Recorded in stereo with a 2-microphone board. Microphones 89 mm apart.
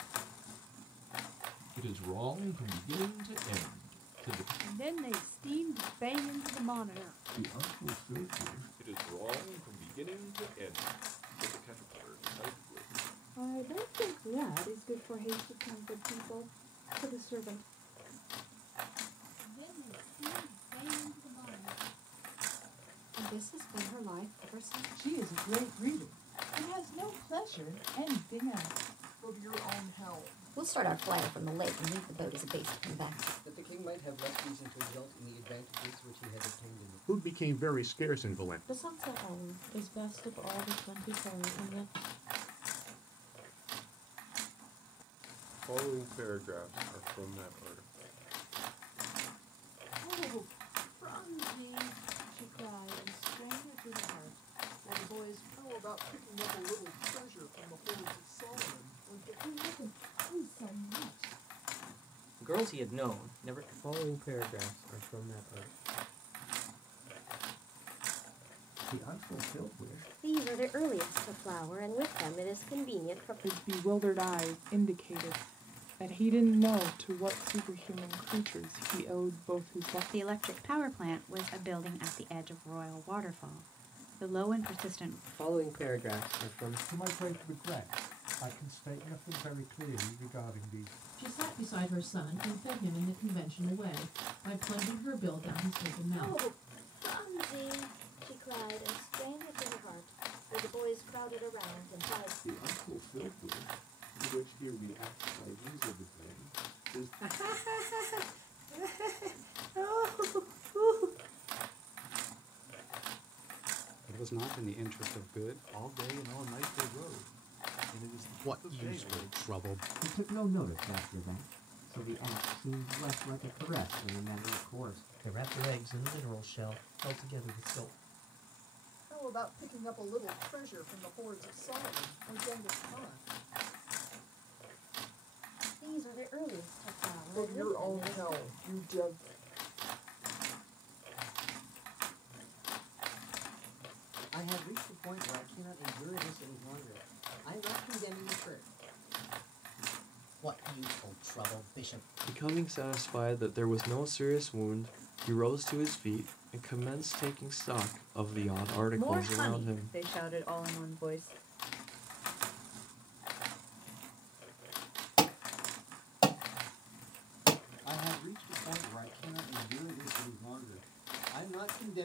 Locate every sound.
1.8 s a man speaking: 65° right (ahead or behind), 2.5 m
4.6 s a woman speaking: 15° right (ahead or behind), 0.7 m
7.4 s a man speaking: 65° left (ahead or behind), 3 m
8.8 s a man speaking: 15° right (ahead or behind), 1.6 m
13.4 s a woman speaking: 25° left (ahead or behind), 1.1 m
19.4 s a woman speaking: 50° left (ahead or behind), 5.5 m
23.1 s a woman speaking: 55° right (ahead or behind), 2 m
25.0 s a woman speaking: 40° left (ahead or behind), 3 m
29.2 s a woman speaking: 45° left (ahead or behind), 3 m
30.6 s a woman speaking: 65° right (ahead or behind), 1.7 m
33.5 s a man speaking: 60° left (ahead or behind), 2.5 m
37.1 s a man speaking: 35° left (ahead or behind), 1.1 m
38.7 s a woman speaking: 60° left (ahead or behind), 1.9 m
42.0 s a snare drum: 65° left (ahead or behind), 3 m
45.5 s a man speaking: 15° right (ahead or behind), 1.4 m
50.0 s a woman speaking: 60° left (ahead or behind), 4.5 m
55.6 s a woman speaking: 40° left (ahead or behind), 1.6 m
59.4 s a woman speaking: 60° left (ahead or behind), 3 m
62.4 s a man speaking: 5° right (ahead or behind), 1.6 m
63.7 s a man speaking: 25° left (ahead or behind), 1.1 m
68.9 s a man speaking: 40° left (ahead or behind), 3 m
70.2 s a woman speaking: 20° left (ahead or behind), 1.3 m
73.4 s a woman speaking: 15° right (ahead or behind), 0.7 m
80.1 s a woman speaking: 10° right (ahead or behind), 1.0 m
85.3 s a man speaking: 20° left (ahead or behind), 1.4 m
86.9 s a man speaking: 35° left (ahead or behind), 2.5 m
91.2 s a woman speaking: 65° left (ahead or behind), 3 m
96.1 s a woman speaking: 70° left (ahead or behind), 5 m
102.4 s a man speaking: 50° left (ahead or behind), 3 m
107.2 s laughter: 35° right (ahead or behind), 1.7 m
114.1 s a man speaking: 5° left (ahead or behind), 1.0 m
115.7 s a man speaking: 35° left (ahead or behind), 1.6 m
118.4 s a man speaking: 10° right (ahead or behind), 0.7 m
120.0 s a man speaking: 45° left (ahead or behind), 4 m
125.2 s a man speaking: 60° left (ahead or behind), 2.5 m
129.1 s a woman speaking: 50° left (ahead or behind), 1.9 m
135.8 s a woman speaking: 50° left (ahead or behind), 3 m
137.3 s a woman speaking: 35° left (ahead or behind), 1.5 m
144.3 s a man speaking: 70° left (ahead or behind), 5 m
150.4 s a man speaking: 65° left (ahead or behind), 2.5 m
152.2 s a man speaking: 10° left (ahead or behind), 1.1 m
159.0 s a woman speaking: 20° left (ahead or behind), 1.6 m
165.2 s an alarm: 55° left (ahead or behind), 3 m
167.8 s a man speaking: 75° left (ahead or behind), 2.5 m